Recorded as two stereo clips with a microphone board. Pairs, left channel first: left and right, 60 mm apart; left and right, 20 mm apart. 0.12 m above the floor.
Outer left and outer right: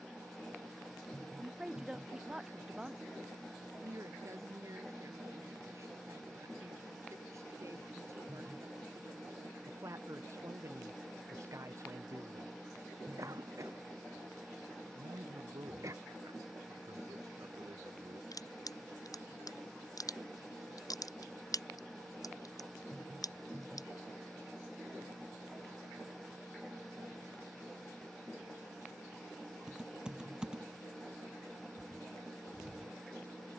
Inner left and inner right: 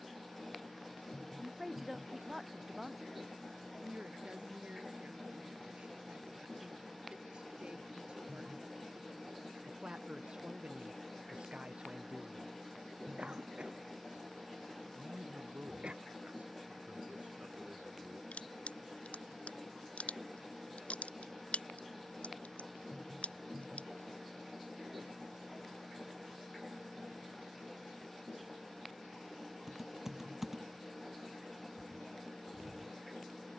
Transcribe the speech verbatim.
I'm afraid you don't speak much, Mister Bunce. You're a dozen years Flatfur explained to me the Sky Twangarium. We need your rules, Princess Elizabeth.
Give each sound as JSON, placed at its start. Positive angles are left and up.
{"t": 1.4, "sound": "a woman speaking", "side_deg": -10}
{"t": 3.8, "sound": "a woman speaking", "side_deg": -55}
{"t": 9.7, "sound": "a man speaking", "side_deg": -50}
{"t": 13.2, "sound": "a cough", "side_deg": -55}
{"t": 14.9, "sound": "a man speaking", "side_deg": -80}
{"t": 18.3, "sound": "crushing", "side_deg": 75}
{"t": 29.7, "sound": "typing on a keyboard", "side_deg": -15}